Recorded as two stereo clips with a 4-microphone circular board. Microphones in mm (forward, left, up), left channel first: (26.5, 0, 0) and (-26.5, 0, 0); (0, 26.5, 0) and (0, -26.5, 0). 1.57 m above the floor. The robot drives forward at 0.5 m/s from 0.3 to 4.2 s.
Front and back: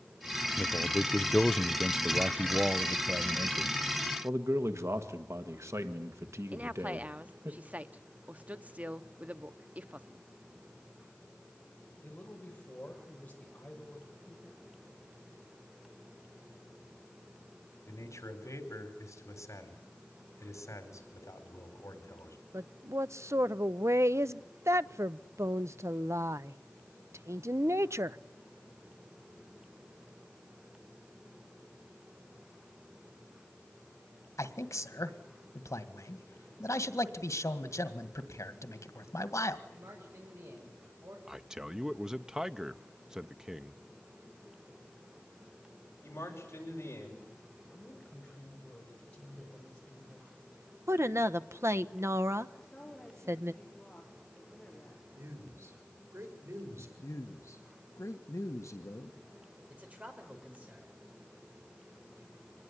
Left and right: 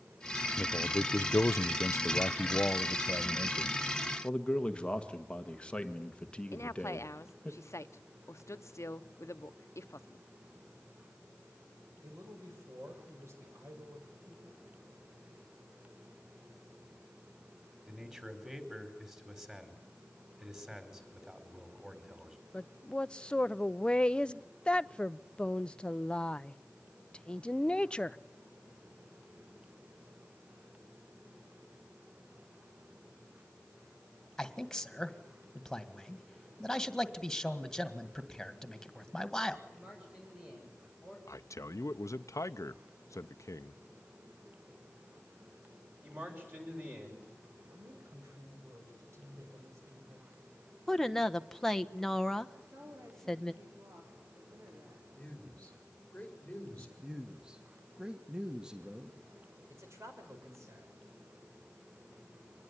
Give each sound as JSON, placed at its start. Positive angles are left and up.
{"t": 0.6, "sound": "a man speaking", "azimuth_deg": 40, "distance_m": 0.8}
{"t": 6.5, "sound": "a woman speaking", "azimuth_deg": 115, "distance_m": 0.9}
{"t": 12.0, "sound": "a man speaking", "azimuth_deg": -65, "distance_m": 6.5}
{"t": 17.9, "sound": "a man speaking", "azimuth_deg": -15, "distance_m": 4.5}
{"t": 22.5, "sound": "a woman speaking", "azimuth_deg": 160, "distance_m": 0.6}
{"t": 34.4, "sound": "a man speaking", "azimuth_deg": 10, "distance_m": 1.9}
{"t": 39.7, "sound": "a man speaking", "azimuth_deg": -170, "distance_m": 6.5}
{"t": 41.3, "sound": "a man speaking", "azimuth_deg": 100, "distance_m": 0.6}
{"t": 46.0, "sound": "a man speaking", "azimuth_deg": -40, "distance_m": 8.0}
{"t": 47.6, "sound": "a woman speaking", "azimuth_deg": -70, "distance_m": 6.5}
{"t": 50.9, "sound": "a woman speaking", "azimuth_deg": 170, "distance_m": 0.9}
{"t": 52.5, "sound": "a woman speaking", "azimuth_deg": -80, "distance_m": 4.5}
{"t": 55.1, "sound": "a man speaking", "azimuth_deg": 160, "distance_m": 5.5}
{"t": 57.0, "sound": "a man speaking", "azimuth_deg": -15, "distance_m": 1.4}
{"t": 59.7, "sound": "a man speaking", "azimuth_deg": -120, "distance_m": 5.5}